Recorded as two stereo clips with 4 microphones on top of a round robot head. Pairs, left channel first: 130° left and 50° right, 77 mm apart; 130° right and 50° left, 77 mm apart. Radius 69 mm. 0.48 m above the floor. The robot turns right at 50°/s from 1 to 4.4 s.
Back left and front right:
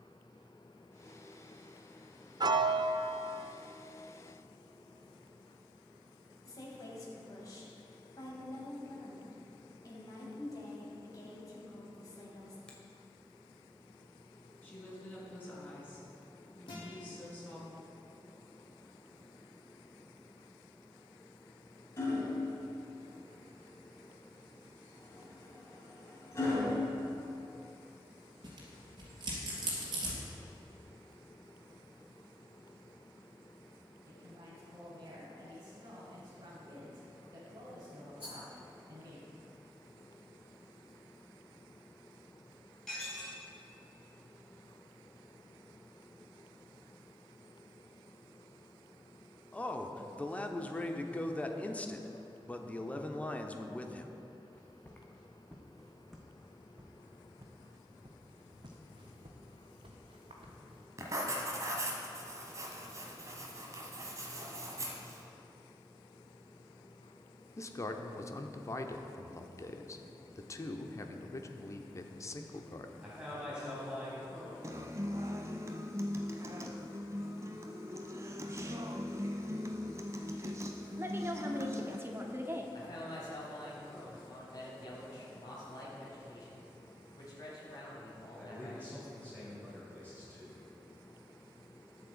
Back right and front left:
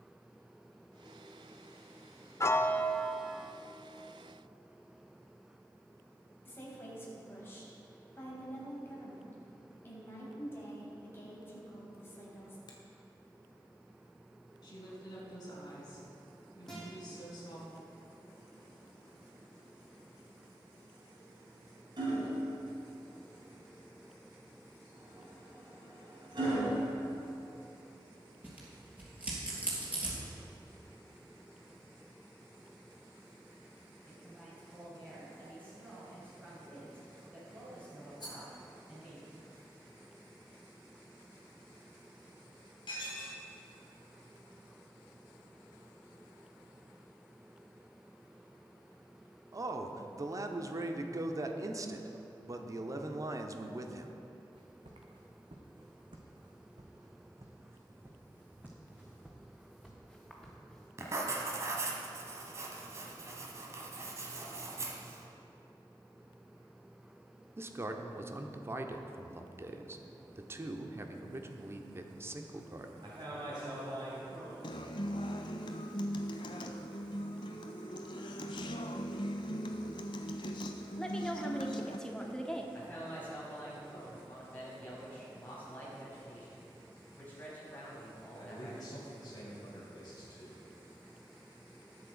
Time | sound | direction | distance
2.4 | a piano | 80° right | 0.5 m
6.5 | a woman speaking | 170° left | 3 m
12.7 | a finger snap | 155° right | 1.9 m
14.6 | a woman speaking | 165° right | 4.5 m
16.7 | a guitar | 145° left | 4.5 m
22.0 | hammering | 75° left | 3.5 m
28.4 | tearing paper | 20° right | 3 m
34.1 | a woman speaking | 10° right | 3 m
38.2 | a rattle | 160° right | 4.5 m
42.9 | dishes clattering | 145° right | 3 m
49.5 | a man speaking | 65° left | 1.1 m
54.5 | footsteps | 60° left | 2 m
61.0 | writing | straight ahead | 1.6 m
67.6 | a man speaking | 95° left | 1.0 m
73.0 | a man speaking | 25° left | 3 m
74.6 | a guitar | 105° right | 0.6 m
81.0 | a woman speaking | 55° right | 1.3 m
82.7 | a man speaking | 165° left | 4.5 m
88.4 | a man speaking | 160° right | 2.5 m